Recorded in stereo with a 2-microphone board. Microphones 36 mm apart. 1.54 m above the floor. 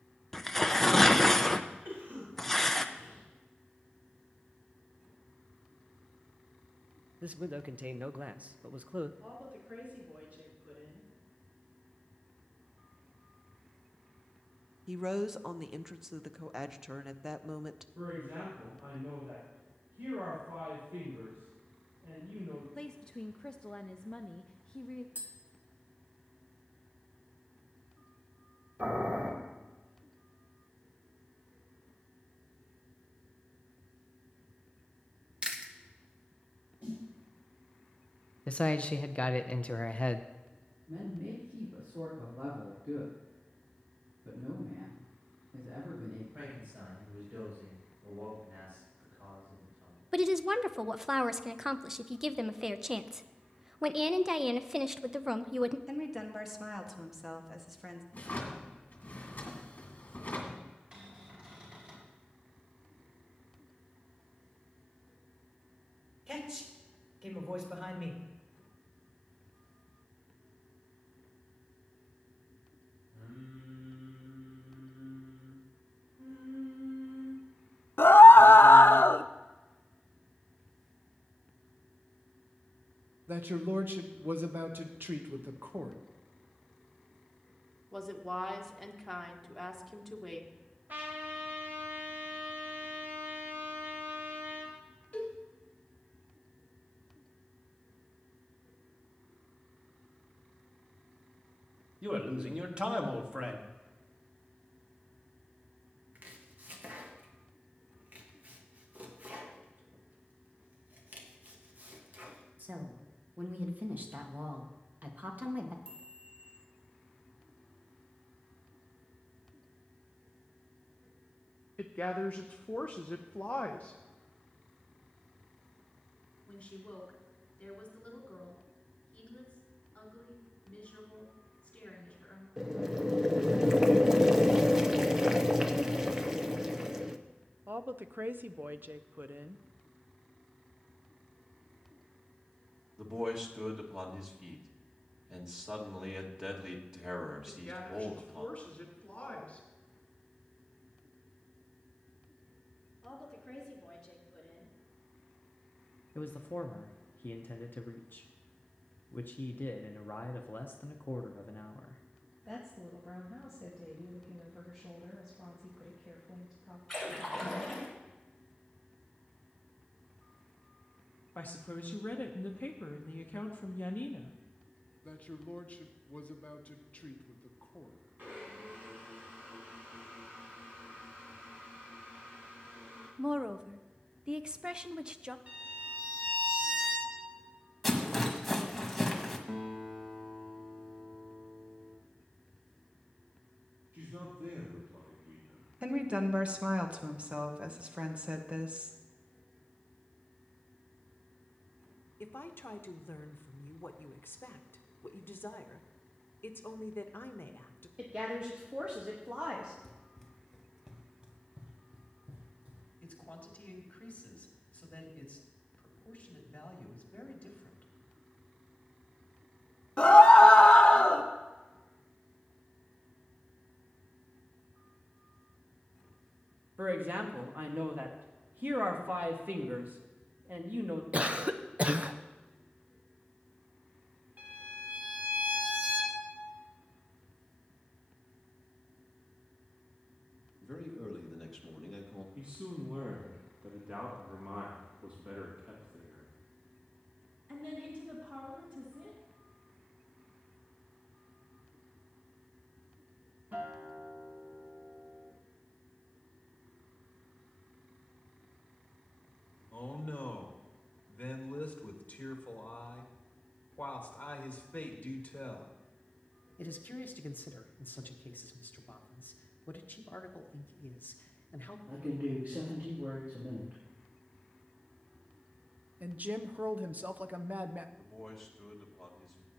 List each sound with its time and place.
0.3 s tearing paper: 10° left (ahead or behind), 0.6 m
1.9 s a cough: 75° right (ahead or behind), 4.5 m
7.2 s a man speaking: 40° right (ahead or behind), 0.6 m
9.2 s a woman speaking: 45° right (ahead or behind), 3.5 m
14.9 s a woman speaking: 10° right (ahead or behind), 0.6 m
17.9 s a man speaking: 80° right, 5.5 m
22.8 s a woman speaking: 20° left (ahead or behind), 0.6 m
25.1 s tapping: 55° right (ahead or behind), 1.9 m
28.8 s boiling: 60° right (ahead or behind), 3 m
35.4 s chewing: 30° right (ahead or behind), 1.2 m
36.8 s a snare drum: 45° right (ahead or behind), 5.5 m
38.5 s a man speaking: 35° left (ahead or behind), 0.5 m
40.9 s a man speaking: 55° right (ahead or behind), 3.5 m
46.3 s a man speaking: 60° right (ahead or behind), 6 m
50.1 s a woman speaking: 15° right (ahead or behind), 0.6 m
55.9 s a woman speaking: 5° right (ahead or behind), 1.4 m
58.1 s a drawer: 50° left (ahead or behind), 2 m
60.9 s a cupboard door: 35° right (ahead or behind), 5 m
66.3 s a man speaking: 30° right (ahead or behind), 4 m
73.1 s singing: 70° right (ahead or behind), 6.5 m
78.0 s a scream: 80° left, 0.5 m
83.3 s a man speaking: 75° right (ahead or behind), 1.3 m
87.9 s a woman speaking: 5° right (ahead or behind), 1.4 m
90.9 s a trumpet: 70° right (ahead or behind), 4.5 m
95.1 s a cowbell: 40° left (ahead or behind), 3 m
102.0 s a man speaking: 25° right (ahead or behind), 1.6 m
106.2 s chopping: 50° right (ahead or behind), 1.5 m
112.6 s a woman speaking: 55° right (ahead or behind), 1.7 m
115.8 s a chime: 35° right (ahead or behind), 2.5 m
121.8 s a woman speaking: 40° left (ahead or behind), 0.7 m
126.5 s a woman speaking: 35° left (ahead or behind), 4 m
132.6 s boiling: 15° right (ahead or behind), 0.7 m
137.7 s a woman speaking: 65° right (ahead or behind), 0.5 m
143.0 s a man speaking: 20° right (ahead or behind), 1.9 m
147.5 s a woman speaking: 40° left (ahead or behind), 3.5 m
153.0 s a woman speaking: 15° left (ahead or behind), 3.5 m
156.2 s a man speaking: 70° left (ahead or behind), 0.8 m
162.4 s a woman speaking: 5° right (ahead or behind), 2.0 m
166.9 s a splash: 5° left (ahead or behind), 6 m
171.3 s a woman speaking: 55° left (ahead or behind), 0.9 m
175.0 s a man speaking: 40° left (ahead or behind), 1.4 m
178.2 s a blender: 70° right (ahead or behind), 6 m
183.2 s a woman speaking: 25° right (ahead or behind), 0.6 m
185.5 s a violin: 40° right (ahead or behind), 2 m
187.8 s a rattle: 5° left (ahead or behind), 1.4 m
189.5 s a guitar: 30° right (ahead or behind), 1.8 m
193.9 s a man speaking: 85° right, 2 m
195.8 s a woman speaking: 35° right (ahead or behind), 1.2 m
202.2 s a woman speaking: 80° left, 1.0 m
208.0 s a woman speaking: 35° right (ahead or behind), 1.3 m
209.8 s running footsteps: 10° left (ahead or behind), 1.6 m; by 212.9 s 50° right (ahead or behind), 2.5 m
213.0 s a man speaking: 40° left (ahead or behind), 2.5 m
220.0 s a scream: 30° left (ahead or behind), 1.5 m
226.8 s a man speaking: 60° right (ahead or behind), 1.6 m
231.1 s a cough: 40° right (ahead or behind), 0.9 m
234.4 s a violin: 55° right (ahead or behind), 1.8 m
240.6 s a man speaking: 5° left (ahead or behind), 2.5 m
242.3 s a man speaking: 45° right (ahead or behind), 2.5 m
247.5 s a woman speaking: 50° right (ahead or behind), 2.5 m
253.5 s a guitar: 50° right (ahead or behind), 1.7 m
259.7 s a man speaking: 50° left (ahead or behind), 1.8 m
266.6 s a man speaking: 60° left (ahead or behind), 1.1 m
271.9 s a man speaking: 55° right (ahead or behind), 3 m
276.0 s a woman speaking: 45° right (ahead or behind), 0.7 m
278.0 s a man speaking: 5° left (ahead or behind), 2.5 m